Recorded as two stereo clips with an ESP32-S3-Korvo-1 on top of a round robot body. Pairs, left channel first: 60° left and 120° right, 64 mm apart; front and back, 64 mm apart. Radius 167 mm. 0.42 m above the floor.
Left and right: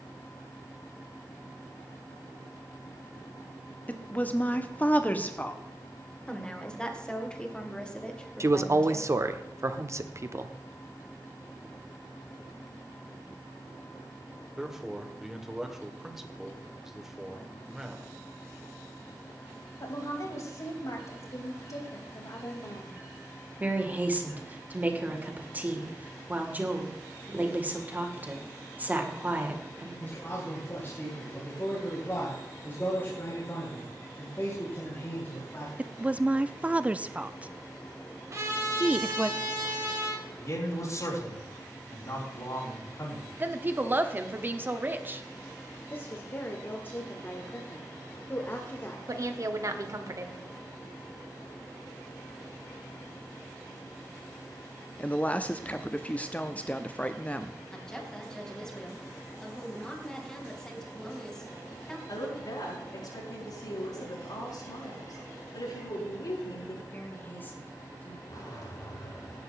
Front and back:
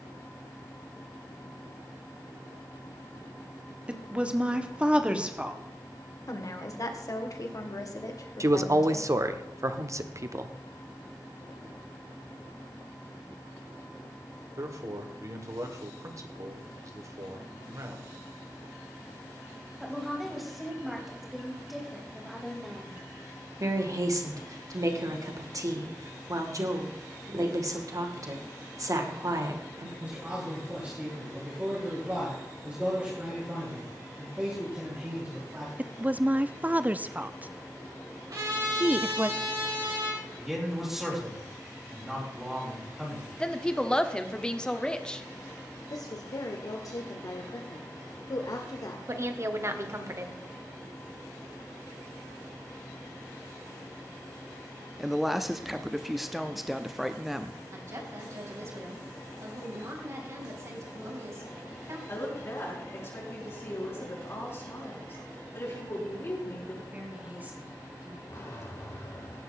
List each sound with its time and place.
3.9 s a woman speaking: 115° left, 1.8 m
6.3 s a woman speaking: 15° right, 2.5 m
8.4 s a man speaking: 155° right, 1.4 m
14.6 s a man speaking: 155° left, 2 m
19.8 s a woman speaking: 90° left, 4 m
23.6 s a woman speaking: straight behind, 2.5 m
30.0 s a man speaking: 115° left, 3.5 m
35.8 s a woman speaking: 160° right, 0.8 m
38.3 s a trumpet: 160° right, 4.5 m
40.4 s a man speaking: 95° left, 5 m
43.4 s a woman speaking: 70° right, 1.6 m
45.9 s a woman speaking: 5° left, 1.7 m
49.1 s a woman speaking: 145° right, 1.9 m
55.0 s a woman speaking: 95° left, 1.0 m
57.7 s a woman speaking: 140° left, 4 m
62.1 s a woman speaking: 50° left, 7 m
66.9 s a woman speaking: 120° left, 5 m
68.3 s a zipper: 35° left, 7.5 m